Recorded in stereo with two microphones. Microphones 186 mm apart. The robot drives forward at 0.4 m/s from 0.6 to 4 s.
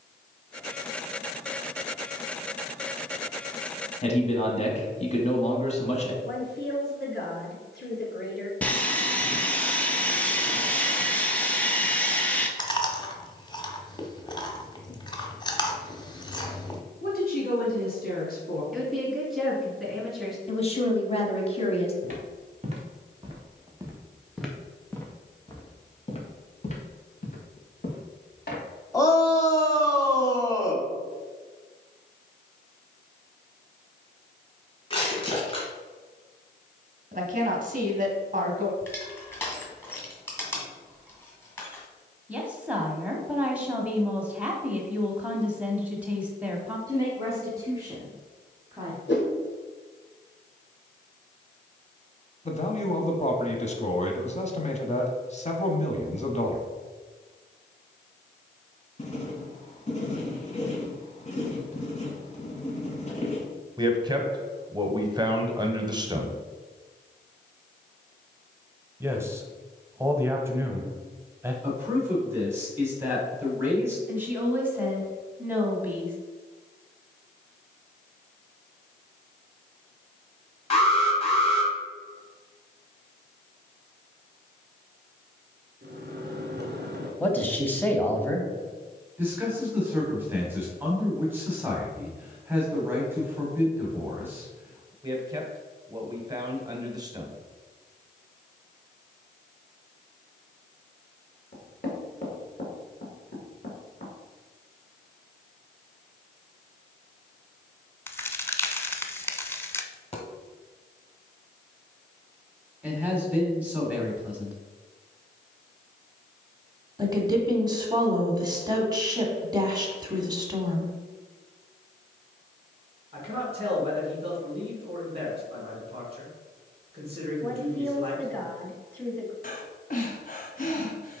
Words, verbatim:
Had he been on deck, he could no longer so much a One feels the God through the greater What did she go into hysterics for? It would be a good joke if the amateurs It was surely rather a curious Oh! But I cannot see that our go Yes, sire, but I shall be most happy if you will condescend to taste their pun To make restitution. Pride. The value of the property destroyed is estimated at several millions of dollars. We have kept what we found under the stone. Yes, all the afternoon. And a proof of this is that the rays And she always said, no, beast. What does she say, Oliver? Discusses the circumstances under which society has the right to forbid divorce. We have kept what we found under the stone. It has been so very pleasant. Like a dipping swallow, the stout ship dashed through the storm. I cannot tell whether he felt relieved or embarrassed by my departure, considering the One dubious feels light. the God through the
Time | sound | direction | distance
4.0 | a man speaking | 35° left (ahead or behind) | 1.5 m
6.2 | a woman speaking | 60° left (ahead or behind) | 2 m
8.6 | sawing | 10° left (ahead or behind) | 0.7 m
12.6 | chewing | 25° left (ahead or behind) | 0.9 m
17.0 | a woman speaking | 55° left (ahead or behind) | 1.8 m
18.7 | a woman speaking | centre (ahead or behind) | 2.5 m
20.5 | a woman speaking | 35° left (ahead or behind) | 1.2 m
22.0 | footsteps | 45° right (ahead or behind) | 1.9 m
28.9 | a shout | 20° left (ahead or behind) | 1.3 m
34.9 | crushing | 30° left (ahead or behind) | 2.5 m
37.1 | a woman speaking | 45° right (ahead or behind) | 1.6 m
38.8 | crushing | 10° left (ahead or behind) | 1.6 m
42.3 | a woman speaking | 10° right (ahead or behind) | 1.0 m
46.9 | a woman speaking | 20° right (ahead or behind) | 1.6 m
49.1 | a whoosh | 80° left | 2 m
52.5 | a man speaking | 40° left (ahead or behind) | 1.2 m
59.0 | writing | 40° left (ahead or behind) | 1.9 m
63.8 | a man speaking | 20° right (ahead or behind) | 1.0 m
69.0 | a man speaking | 15° right (ahead or behind) | 1.0 m
71.6 | a man speaking | 10° right (ahead or behind) | 1.6 m
74.1 | a woman speaking | 10° right (ahead or behind) | 1.6 m
80.7 | an alarm | 35° left (ahead or behind) | 2 m
85.8 | a microwave | 60° right (ahead or behind) | 1.9 m
87.2 | a man speaking | 10° left (ahead or behind) | 1.0 m
89.2 | a man speaking | 10° right (ahead or behind) | 1.6 m
95.0 | a man speaking | 20° right (ahead or behind) | 1.3 m
101.5 | knocking | 55° left (ahead or behind) | 2.5 m
108.1 | a crack | 10° left (ahead or behind) | 0.6 m
109.9 | a dropped coin | 35° left (ahead or behind) | 1.2 m
112.8 | a man speaking | 5° right (ahead or behind) | 1.5 m
117.0 | a woman speaking | 20° right (ahead or behind) | 1.3 m
123.1 | a man speaking | 30° right (ahead or behind) | 3 m
127.4 | a woman speaking | 10° left (ahead or behind) | 1.7 m
129.4 | breathing | 50° left (ahead or behind) | 1.1 m